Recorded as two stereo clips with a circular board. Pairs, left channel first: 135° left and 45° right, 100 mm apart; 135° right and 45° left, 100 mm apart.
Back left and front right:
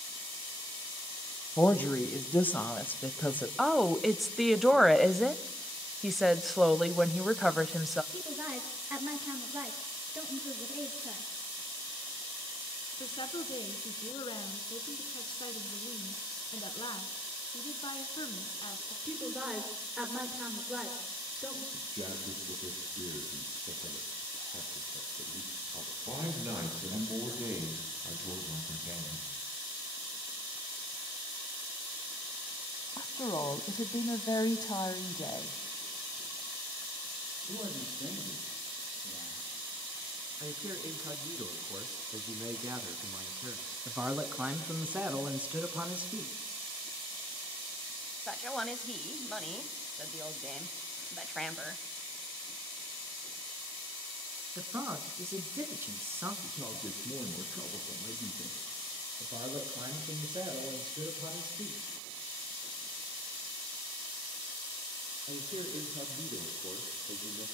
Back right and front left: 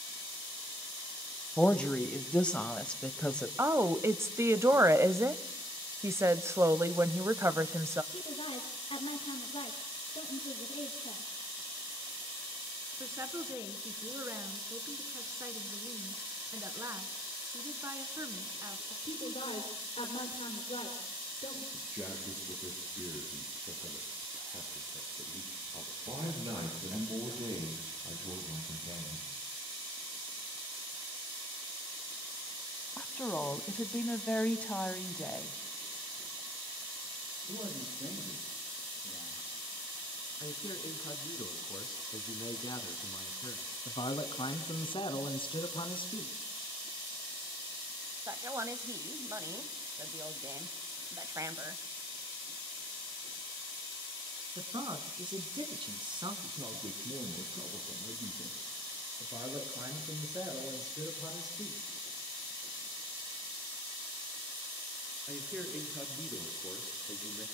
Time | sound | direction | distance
1.6 | a woman speaking | 165° left | 0.9 m
3.6 | a woman speaking | 45° left | 1.0 m
8.1 | a woman speaking | 110° right | 5 m
13.0 | a woman speaking | 105° left | 2.5 m
19.1 | a woman speaking | 135° right | 3.5 m
21.7 | a man speaking | 30° right | 6 m
26.1 | a man speaking | 20° left | 6 m
33.0 | a woman speaking | 155° left | 1.3 m
37.5 | a man speaking | 5° left | 9 m
40.4 | a man speaking | 95° right | 3 m
43.9 | a man speaking | 120° right | 2.5 m
48.3 | a man speaking | 50° left | 1.5 m
54.5 | a man speaking | 20° left | 3 m
56.4 | a man speaking | 45° left | 3.5 m
59.2 | a man speaking | 5° right | 4.5 m
65.3 | a man speaking | 45° right | 5.5 m